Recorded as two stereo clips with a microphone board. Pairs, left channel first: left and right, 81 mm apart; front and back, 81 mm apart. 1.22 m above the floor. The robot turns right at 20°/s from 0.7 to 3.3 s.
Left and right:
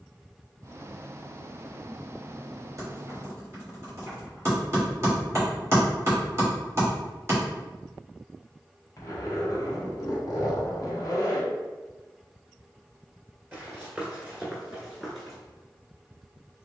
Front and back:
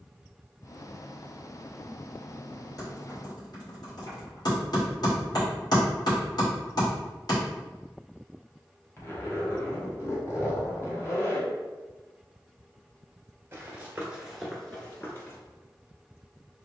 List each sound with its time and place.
2.8 s typing on a keyboard: 45° right, 1.7 m; by 7.4 s 35° right, 1.7 m
9.0 s a zipper: 50° left, 1.0 m
13.5 s running footsteps: 150° right, 1.3 m; by 15.4 s 5° left, 1.3 m